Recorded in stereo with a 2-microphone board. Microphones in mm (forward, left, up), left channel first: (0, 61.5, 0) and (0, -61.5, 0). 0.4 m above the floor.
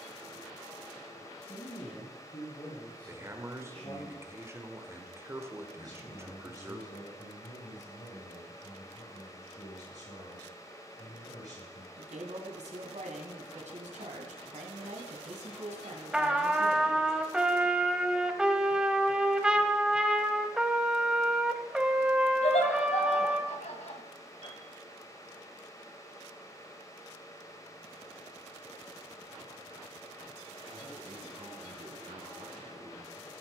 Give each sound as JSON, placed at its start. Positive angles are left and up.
{"t": 1.5, "sound": "a man speaking", "side_deg": 50, "distance_m": 3.5}
{"t": 3.1, "sound": "a man speaking", "side_deg": -20, "distance_m": 1.6}
{"t": 5.8, "sound": "a man speaking", "side_deg": 70, "distance_m": 7.0}
{"t": 12.0, "sound": "a man speaking", "side_deg": -75, "distance_m": 3.0}
{"t": 16.1, "sound": "a trumpet", "side_deg": -5, "distance_m": 1.0}
{"t": 22.4, "sound": "laughter", "side_deg": 65, "distance_m": 3.0}
{"t": 24.4, "sound": "a piano", "side_deg": 65, "distance_m": 7.5}
{"t": 30.7, "sound": "a man speaking", "side_deg": -65, "distance_m": 4.5}